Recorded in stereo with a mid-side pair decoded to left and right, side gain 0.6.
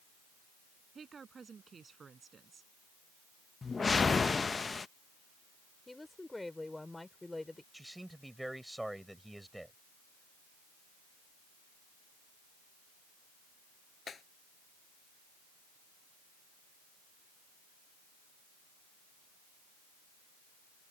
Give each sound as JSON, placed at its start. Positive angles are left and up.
{"t": 0.9, "sound": "a woman speaking", "azimuth_deg": -30}
{"t": 3.6, "sound": "a whoosh", "azimuth_deg": 25}
{"t": 5.9, "sound": "a woman speaking", "azimuth_deg": 10}
{"t": 7.7, "sound": "a man speaking", "azimuth_deg": -5}
{"t": 14.1, "sound": "breaking glass", "azimuth_deg": 30}